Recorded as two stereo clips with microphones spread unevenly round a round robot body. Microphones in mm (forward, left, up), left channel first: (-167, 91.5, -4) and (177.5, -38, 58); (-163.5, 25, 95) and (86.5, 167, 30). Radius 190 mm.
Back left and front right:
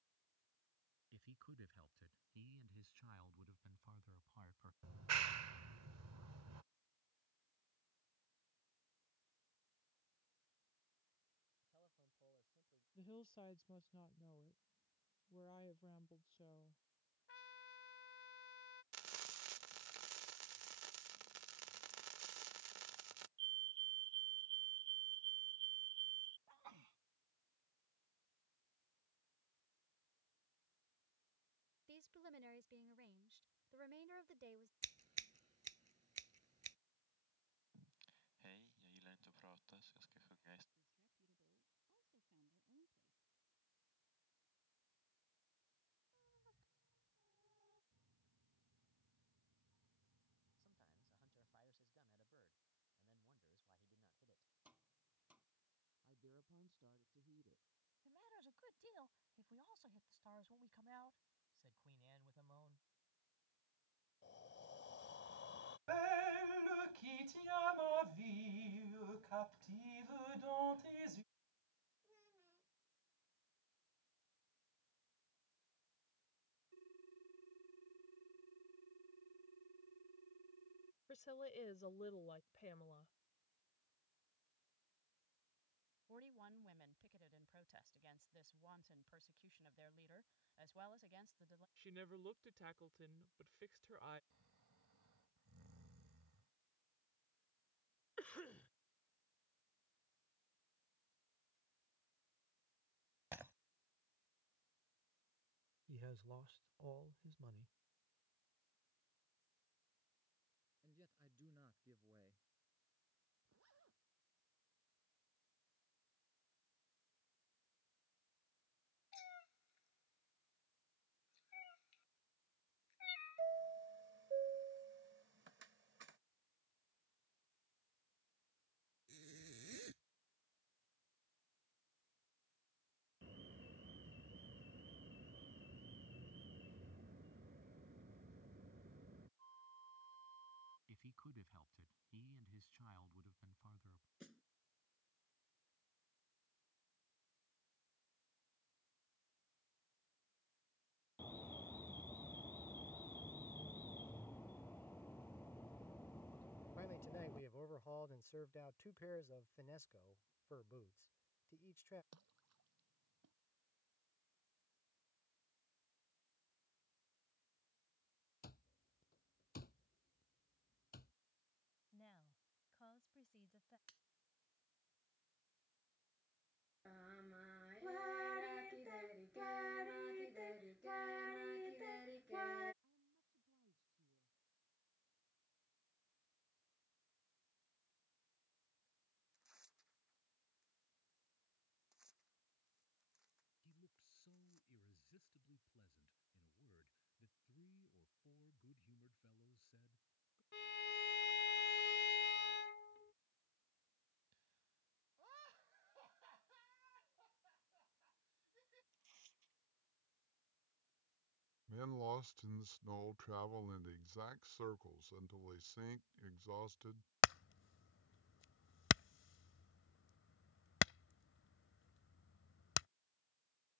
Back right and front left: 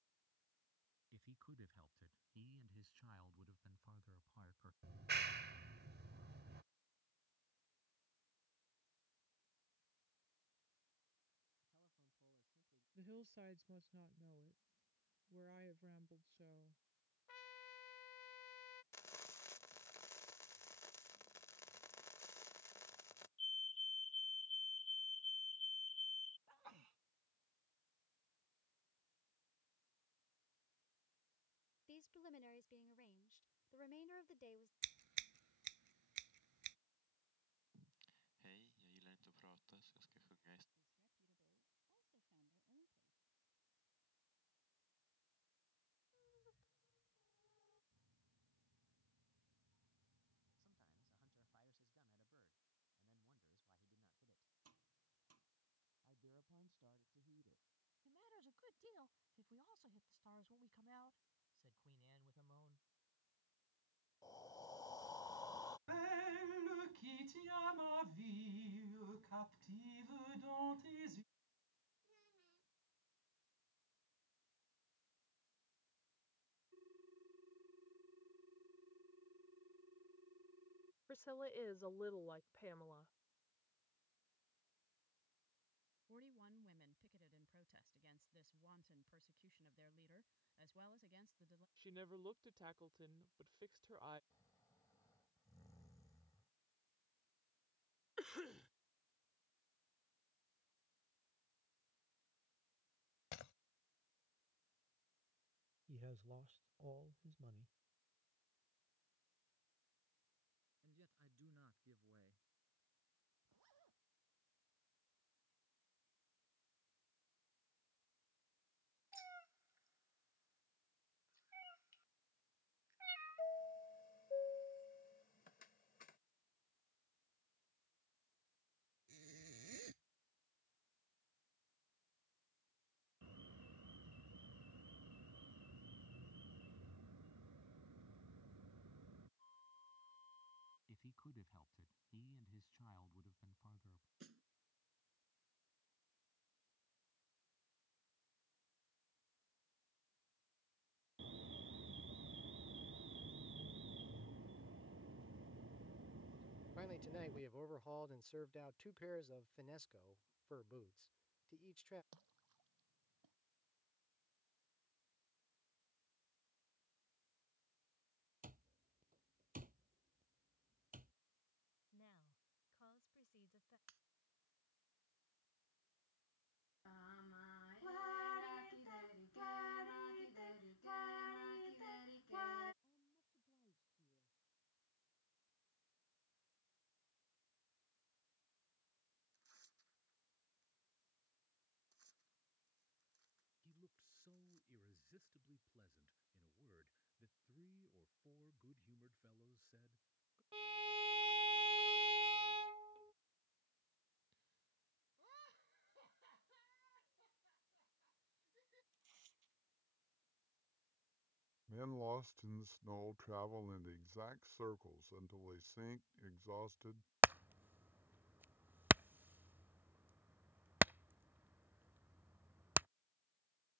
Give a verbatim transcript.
If he could have helped it, he and his child would have been farther apart for... Telephone pole or simply... The hillsides must not know it, where I have rambled so. These preliminaries being arranged, the remainder of the day was... Hej, jag gillar inte att prata så jag ska sjunga istället. Disreputable also found their own place. Sometimes a hunter fires his gun at a bird and then wonders why he did not hit it. I thereupon started to heat it. It matters a good deal if we also hit the stars when we come out, said Queen Anne with a moan. Elle qui tient ma vie captive dans tes yeux. Priscilla is a little like Pamela. Forty-one women picketed in protest against this wanton persecution of their leader, as well as against the delay. She never looked at Tackleton, but fixed her eye. He has lost all his money. And yet I do not give way. If he could have helped it, he and his child would have been farther apart. Finally tonight we have overhauled and served out two pairs of Finesco fur boots to each trap. Now, cause precedes effect. I'm much obliged to you. He looked so irresistibly pleasant, in a word, that three or four good-humored fellows said, Men lost in the snow travel in exact circles until they sink exhausted.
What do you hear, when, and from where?
1.1 s a man speaking: straight ahead; by 4.7 s 15° right
4.8 s a clap: 20° left
11.6 s a man speaking: 15° right
12.9 s a woman speaking: 80° left
17.3 s a trumpet: 145° right
18.9 s frying: 55° right
23.4 s a fire alarm: 80° right
26.5 s a sneeze: 10° left
31.9 s a woman speaking: 80° right
34.8 s scissors: 50° left
37.7 s singing: 5° left
40.8 s a woman speaking: 30° left
46.1 s laughter: 90° right
47.9 s a microwave: 20° left
50.6 s a man speaking: 5° left
54.6 s tapping: 65° left
56.0 s a woman speaking: 30° left
58.0 s a man speaking: 5° right
64.2 s breathing: 120° left
65.9 s dripping: 15° right
72.0 s a child speaking: 65° left
76.7 s a ringtone: 30° right
81.1 s a woman speaking: 115° left
86.1 s a woman speaking: 25° right
91.8 s a woman speaking: 25° left
94.3 s snoring: 65° right
98.2 s a cough: 95° left
103.3 s breaking glass: 110° right
105.9 s a man speaking: 15° right
110.8 s a man speaking: 60° left
113.5 s a zipper: 30° left
119.1 s a cat meowing: 110° left
123.4 s a chime: 85° right
129.1 s a zipper: 30° left
133.2 s an alarm: 45° left
139.4 s a flute: 80° right
140.9 s a man speaking: 65° right
144.2 s a snare drum: 70° left
151.2 s an alarm: 75° left
156.8 s a man speaking: 100° left
162.1 s a splash: 30° left
168.4 s an alarm clock: 90° left
171.9 s a woman speaking: 120° right
173.9 s a pop: 50° left
176.8 s singing: 110° right
182.8 s a woman speaking: 75° right
189.3 s tearing paper: 70° left
193.6 s a man speaking: 110° left
200.5 s a violin: 100° left
204.3 s laughter: 20° right
208.9 s tearing paper: 20° left
211.7 s a man speaking: 15° right
217.2 s hammering: 110° left